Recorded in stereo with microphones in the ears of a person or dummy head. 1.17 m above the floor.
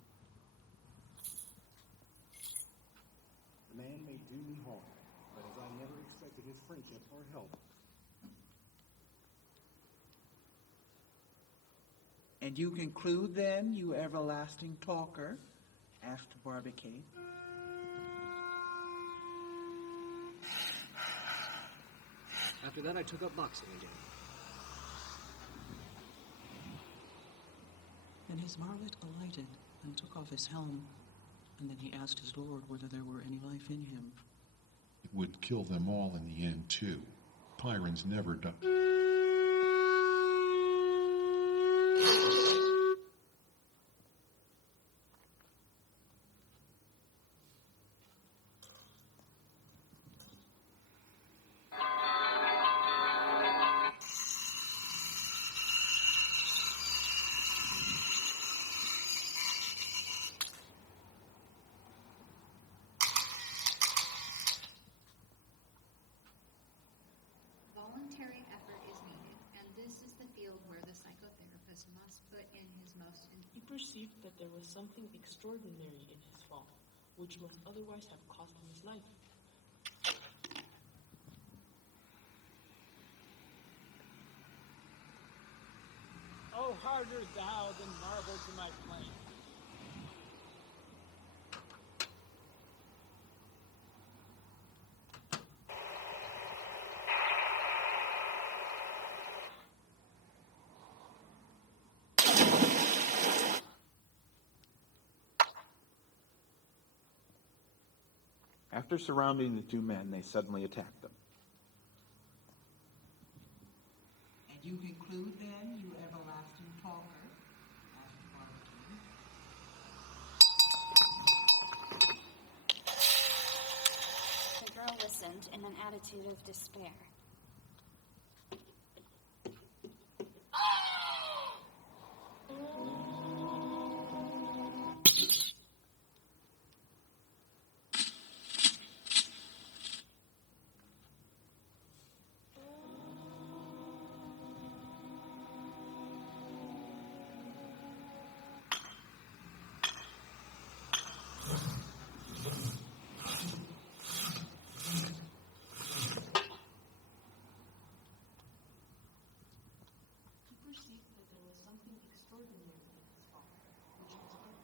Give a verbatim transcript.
The man may do me harm, but as I never expected his friendship or help. And you conclude then, you everlasting talker? Asked Barbicane. After that, I took up boxing again. Then his varlet alighted and took off his helm, and then he asked his lord whether there were any life in him. It would kill them all in the end, too. Pyrans never die. Perceived that there was something extraordinary in his fall, which must otherwise have cost him his life. Oh, harder thou than marble to my flame. After surrounding the two men, they suddenly attacked them. And you conclude then, you everlasting talker? Asked Barbicane. The girl listened in an attitude of despair.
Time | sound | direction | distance
1.2 | keys jangling | 35° right (ahead or behind) | 1.4 m
3.7 | a man speaking | 15° left (ahead or behind) | 2.5 m
8.2 | a whoosh | 10° right (ahead or behind) | 4.5 m
12.4 | a woman speaking | 55° left (ahead or behind) | 1.0 m
17.1 | a flute | 65° left (ahead or behind) | 2.5 m
20.4 | breathing | 15° left (ahead or behind) | 3.5 m
22.6 | a man speaking | 50° right (ahead or behind) | 0.6 m
28.3 | a woman speaking | 70° left (ahead or behind) | 1.3 m
35.0 | a man speaking | 40° right (ahead or behind) | 0.9 m
38.6 | a flute | 60° left (ahead or behind) | 0.6 m
42.0 | a zipper | 45° right (ahead or behind) | 4.5 m
48.6 | a dropped coin | 15° right (ahead or behind) | 8 m
51.7 | a bell | 70° left (ahead or behind) | 1.9 m
54.0 | cutlery clinking | 65° left (ahead or behind) | 5 m
60.4 | a pop | 10° left (ahead or behind) | 7 m
63.0 | a camera shutter | 55° right (ahead or behind) | 4.5 m
67.7 | a woman speaking | 65° right (ahead or behind) | 3.5 m
73.5 | a woman speaking | 35° left (ahead or behind) | 4 m
79.8 | tape being pulled | 35° right (ahead or behind) | 1.7 m
86.5 | a man speaking | 35° left (ahead or behind) | 1.2 m
91.5 | a microwave | 65° left (ahead or behind) | 0.6 m
95.7 | an explosion | 60° left (ahead or behind) | 5.5 m
102.2 | a splash | 35° right (ahead or behind) | 0.6 m
105.4 | a clap | 45° right (ahead or behind) | 0.7 m
108.7 | a man speaking | 35° left (ahead or behind) | 0.7 m
114.5 | a woman speaking | 45° left (ahead or behind) | 7 m
120.4 | a bell | 15° right (ahead or behind) | 0.7 m
122.7 | a camera shutter | 35° right (ahead or behind) | 1.3 m
124.6 | a woman speaking | 40° left (ahead or behind) | 2 m
128.5 | running footsteps | 40° left (ahead or behind) | 3.5 m
130.5 | a scream | 25° right (ahead or behind) | 4.5 m
132.5 | singing | 25° left (ahead or behind) | 5 m
135.1 | a clunk | 5° right (ahead or behind) | 0.6 m
137.9 | a bird | 40° left (ahead or behind) | 1.1 m
142.6 | singing | 40° left (ahead or behind) | 6.5 m
148.7 | hammering | 5° right (ahead or behind) | 7 m
151.4 | a whoosh | 40° right (ahead or behind) | 4.5 m
156.3 | a snare drum | 70° left (ahead or behind) | 3 m
160.5 | a woman speaking | 15° right (ahead or behind) | 9 m